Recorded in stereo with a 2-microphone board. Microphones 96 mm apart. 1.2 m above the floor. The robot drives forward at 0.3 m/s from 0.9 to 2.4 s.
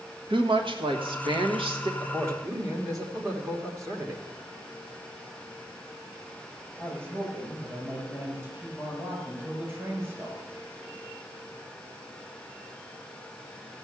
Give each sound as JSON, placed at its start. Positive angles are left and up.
{"t": 0.3, "sound": "a woman speaking", "side_deg": -60, "distance_m": 1.5}
{"t": 2.0, "sound": "a man speaking", "side_deg": -40, "distance_m": 1.7}
{"t": 6.8, "sound": "a man speaking", "side_deg": -30, "distance_m": 6.0}